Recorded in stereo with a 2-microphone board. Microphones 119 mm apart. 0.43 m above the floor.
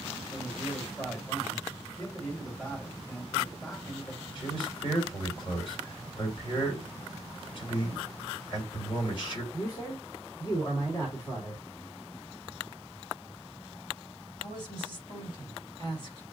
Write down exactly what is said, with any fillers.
when the really fried bone, dip it into the batter, and put it back into the... It was fearfully close, but appeared to be, at the moment, sure... You, sir? You are my adopted father. How was Missus Thornton asked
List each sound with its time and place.
0.3 s a man speaking: 30° left (ahead or behind), 2.5 m
4.3 s a man speaking: 50° left (ahead or behind), 2.5 m
9.5 s a man speaking: 35° left (ahead or behind), 1.7 m
14.4 s a woman speaking: 45° left (ahead or behind), 2.5 m